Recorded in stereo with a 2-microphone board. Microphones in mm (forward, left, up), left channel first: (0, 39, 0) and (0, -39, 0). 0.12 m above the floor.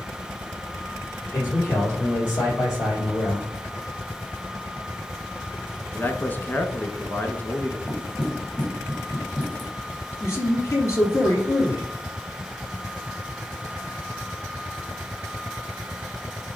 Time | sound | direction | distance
1.3 | a man speaking | 35° left (ahead or behind) | 5.5 m
5.9 | a man speaking | 25° left (ahead or behind) | 1.1 m
7.9 | knocking | 20° left (ahead or behind) | 4 m
10.2 | a man speaking | 35° left (ahead or behind) | 3.5 m